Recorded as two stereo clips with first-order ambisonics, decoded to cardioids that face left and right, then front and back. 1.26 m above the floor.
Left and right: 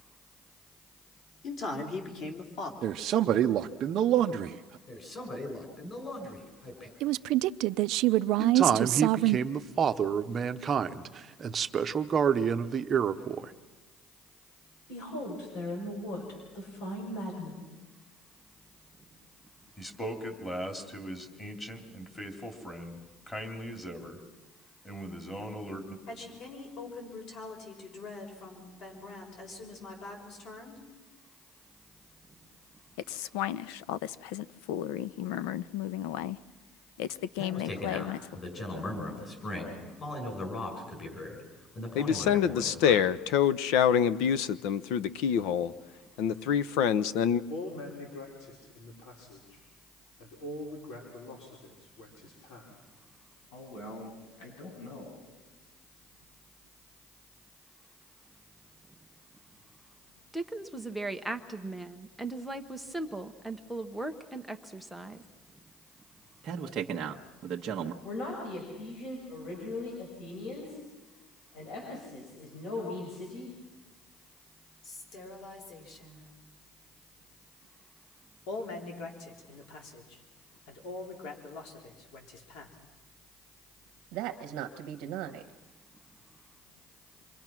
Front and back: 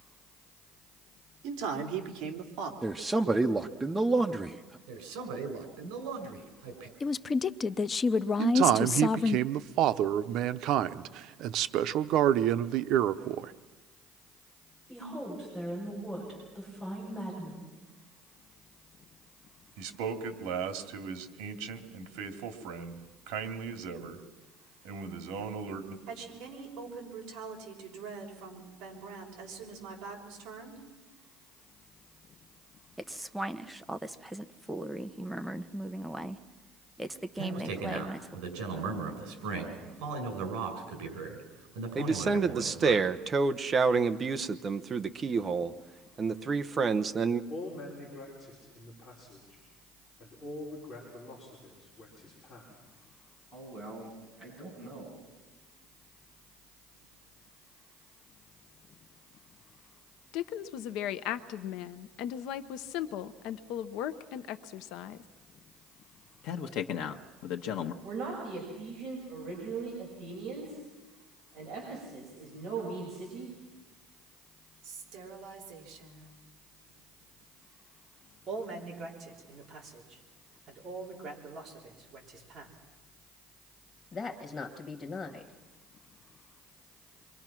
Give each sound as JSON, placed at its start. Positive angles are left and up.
{"t": 1.4, "sound": "a man speaking", "azimuth_deg": 150, "distance_m": 3.0}
{"t": 2.8, "sound": "a man speaking", "azimuth_deg": -100, "distance_m": 0.6}
{"t": 4.9, "sound": "a man speaking", "azimuth_deg": 160, "distance_m": 5.0}
{"t": 7.0, "sound": "a woman speaking", "azimuth_deg": -65, "distance_m": 0.5}
{"t": 8.4, "sound": "a man speaking", "azimuth_deg": -150, "distance_m": 0.8}
{"t": 14.9, "sound": "a woman speaking", "azimuth_deg": 85, "distance_m": 7.0}
{"t": 19.8, "sound": "a man speaking", "azimuth_deg": 165, "distance_m": 2.5}
{"t": 26.1, "sound": "a woman speaking", "azimuth_deg": 135, "distance_m": 6.5}
{"t": 33.0, "sound": "a woman speaking", "azimuth_deg": 90, "distance_m": 0.7}
{"t": 37.4, "sound": "a man speaking", "azimuth_deg": 155, "distance_m": 7.5}
{"t": 42.0, "sound": "a man speaking", "azimuth_deg": 110, "distance_m": 0.8}
{"t": 47.5, "sound": "a man speaking", "azimuth_deg": 65, "distance_m": 4.0}
{"t": 53.5, "sound": "a man speaking", "azimuth_deg": 100, "distance_m": 9.0}
{"t": 60.3, "sound": "a woman speaking", "azimuth_deg": -5, "distance_m": 0.9}
{"t": 66.4, "sound": "a man speaking", "azimuth_deg": -30, "distance_m": 1.0}
{"t": 68.0, "sound": "a man speaking", "azimuth_deg": 120, "distance_m": 6.5}
{"t": 74.8, "sound": "a woman speaking", "azimuth_deg": 140, "distance_m": 5.0}
{"t": 78.5, "sound": "a man speaking", "azimuth_deg": 115, "distance_m": 4.0}
{"t": 84.1, "sound": "a woman speaking", "azimuth_deg": -70, "distance_m": 1.1}